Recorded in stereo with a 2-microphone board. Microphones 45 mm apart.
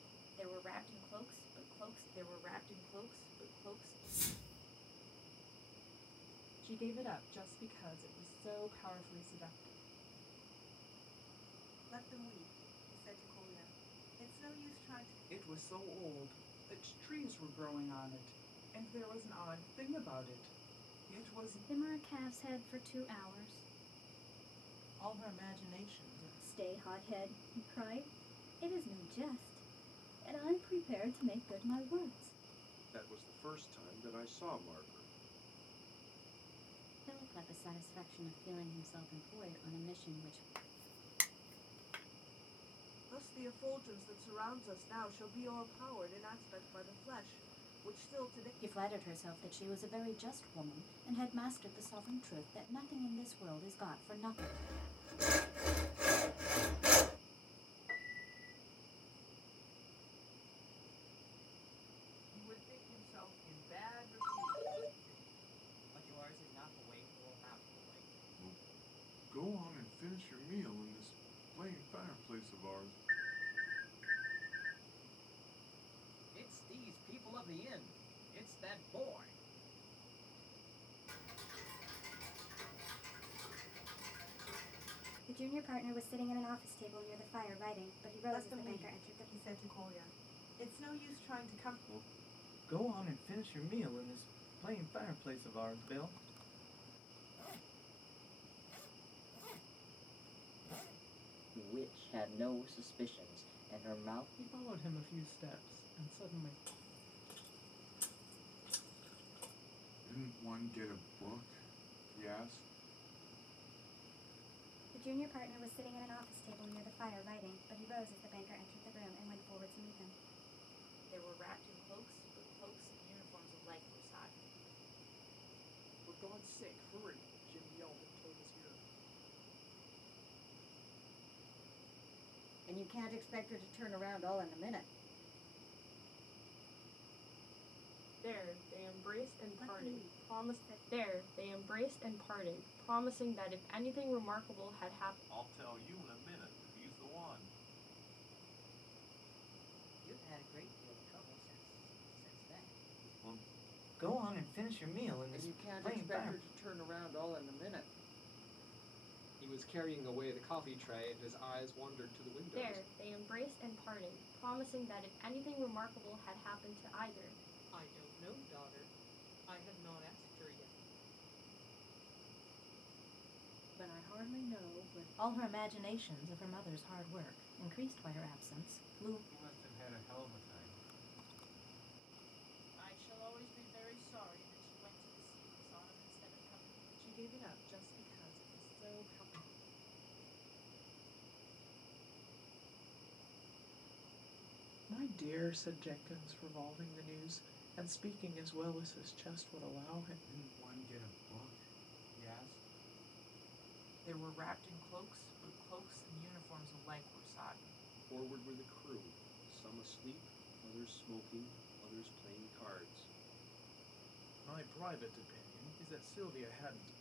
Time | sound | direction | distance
0.4 | a woman speaking | 35° right (ahead or behind) | 0.8 m
2.1 | a woman speaking | 20° right (ahead or behind) | 1.0 m
4.0 | a whoosh | 10° left (ahead or behind) | 1.4 m
6.6 | a woman speaking | 50° left (ahead or behind) | 0.9 m
11.9 | a woman speaking | 15° left (ahead or behind) | 1.4 m
15.3 | a woman speaking | 40° left (ahead or behind) | 1.5 m
21.7 | a woman speaking | 10° left (ahead or behind) | 0.6 m
25.0 | a woman speaking | centre (ahead or behind) | 1.0 m
26.4 | a woman speaking | 10° right (ahead or behind) | 0.7 m
32.9 | a man speaking | 15° right (ahead or behind) | 0.6 m
37.1 | a woman speaking | centre (ahead or behind) | 0.6 m
40.5 | a crack | 40° right (ahead or behind) | 0.5 m
43.1 | a woman speaking | 20° left (ahead or behind) | 1.1 m
48.6 | a woman speaking | 10° left (ahead or behind) | 0.9 m
54.4 | sawing | 25° right (ahead or behind) | 0.6 m
57.9 | a piano | 20° left (ahead or behind) | 0.5 m
62.3 | a man speaking | 55° left (ahead or behind) | 1.8 m
64.2 | a ringtone | 90° left | 1.5 m
65.9 | a man speaking | 45° left (ahead or behind) | 0.9 m
68.4 | a man speaking | 5° right (ahead or behind) | 1.2 m
73.1 | an alarm | 20° left (ahead or behind) | 0.8 m
76.3 | a man speaking | 25° left (ahead or behind) | 1.1 m
81.1 | ticking | 20° left (ahead or behind) | 1.2 m
85.3 | a woman speaking | 5° right (ahead or behind) | 0.7 m
88.3 | a woman speaking | 50° left (ahead or behind) | 1.8 m
91.9 | a man speaking | 50° left (ahead or behind) | 0.9 m
97.4 | a zipper | 45° left (ahead or behind) | 0.5 m
101.5 | a man speaking | 15° right (ahead or behind) | 0.6 m
104.4 | a woman speaking | 30° left (ahead or behind) | 0.7 m
106.7 | chewing | 65° left (ahead or behind) | 1.3 m
110.0 | a man speaking | 40° left (ahead or behind) | 1.1 m
114.9 | a woman speaking | 25° right (ahead or behind) | 0.8 m
121.1 | a woman speaking | 45° left (ahead or behind) | 1.7 m
126.1 | a woman speaking | 45° right (ahead or behind) | 0.7 m
132.7 | a woman speaking | 10° right (ahead or behind) | 1.2 m
138.2 | a woman speaking | 60° left (ahead or behind) | 1.3 m
139.6 | a woman speaking | 25° right (ahead or behind) | 0.6 m
140.9 | a woman speaking | 20° left (ahead or behind) | 0.6 m
145.3 | a man speaking | 35° left (ahead or behind) | 1.5 m
150.0 | a man speaking | 20° left (ahead or behind) | 1.4 m
153.2 | a man speaking | 25° left (ahead or behind) | 1.4 m
155.3 | a woman speaking | 15° right (ahead or behind) | 0.7 m
159.4 | a man speaking | 25° left (ahead or behind) | 0.9 m
162.6 | a woman speaking | 30° left (ahead or behind) | 0.7 m
167.7 | a woman speaking | 20° left (ahead or behind) | 1.3 m
173.8 | a woman speaking | 15° right (ahead or behind) | 0.6 m
175.2 | a woman speaking | 30° left (ahead or behind) | 0.8 m
179.3 | a man speaking | 55° left (ahead or behind) | 1.7 m
182.8 | a woman speaking | 45° left (ahead or behind) | 1.7 m
187.0 | a woman speaking | 15° left (ahead or behind) | 1.1 m
189.3 | a snare drum | 40° left (ahead or behind) | 1.0 m
194.9 | a woman speaking | 20° right (ahead or behind) | 1.0 m
200.2 | a man speaking | 55° left (ahead or behind) | 1.9 m
204.1 | a woman speaking | 40° left (ahead or behind) | 1.6 m
208.1 | a man speaking | 20° right (ahead or behind) | 0.6 m
214.4 | a man speaking | 5° left (ahead or behind) | 0.6 m